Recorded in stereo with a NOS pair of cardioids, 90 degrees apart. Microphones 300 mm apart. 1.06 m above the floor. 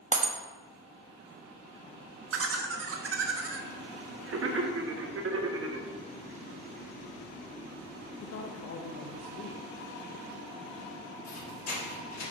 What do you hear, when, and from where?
0.1 s breaking glass: 25° right, 0.8 m
2.3 s laughter: 45° right, 1.3 m
8.2 s a woman speaking: 60° left, 0.8 m
11.3 s a squeak: 55° left, 1.6 m